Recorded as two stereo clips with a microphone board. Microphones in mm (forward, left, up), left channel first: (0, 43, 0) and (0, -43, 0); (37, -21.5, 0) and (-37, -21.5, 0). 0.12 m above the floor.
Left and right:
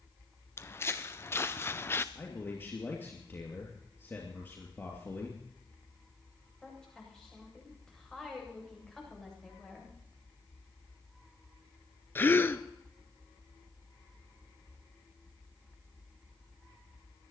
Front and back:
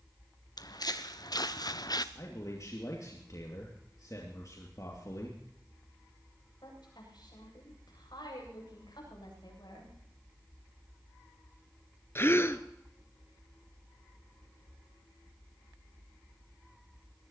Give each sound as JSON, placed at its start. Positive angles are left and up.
{"t": 0.6, "sound": "footsteps", "azimuth_deg": 30, "distance_m": 1.8}
{"t": 2.1, "sound": "a man speaking", "azimuth_deg": 30, "distance_m": 3.0}
{"t": 6.6, "sound": "a woman speaking", "azimuth_deg": 5, "distance_m": 9.0}
{"t": 12.2, "sound": "a gasp", "azimuth_deg": 35, "distance_m": 0.8}